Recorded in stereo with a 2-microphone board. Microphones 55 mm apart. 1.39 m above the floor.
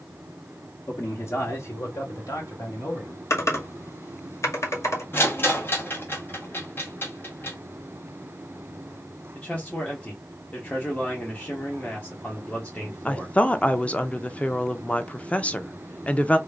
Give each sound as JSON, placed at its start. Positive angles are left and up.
{"t": 0.9, "sound": "a man speaking", "side_deg": 55, "distance_m": 0.9}
{"t": 3.3, "sound": "typing on a keyboard", "side_deg": 65, "distance_m": 1.4}
{"t": 5.1, "sound": "a rattle", "side_deg": 45, "distance_m": 1.5}
{"t": 9.3, "sound": "a man speaking", "side_deg": 25, "distance_m": 1.1}
{"t": 13.1, "sound": "a woman speaking", "side_deg": 25, "distance_m": 0.5}